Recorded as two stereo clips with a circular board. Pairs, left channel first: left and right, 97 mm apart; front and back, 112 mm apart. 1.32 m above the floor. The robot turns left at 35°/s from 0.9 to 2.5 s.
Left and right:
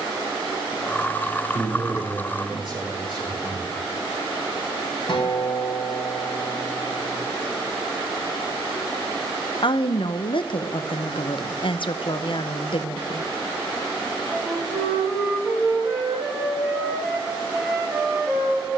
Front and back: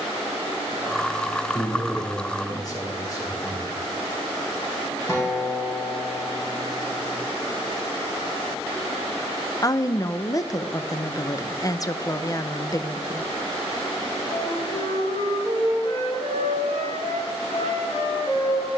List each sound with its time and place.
1.5 s a man speaking: 20° right, 5 m; by 3.3 s 55° right, 5 m
3.2 s breathing: 105° right, 2.5 m
5.1 s a guitar: 60° left, 3.5 m
9.6 s a woman speaking: 55° left, 0.7 m
14.3 s a flute: 25° right, 4.5 m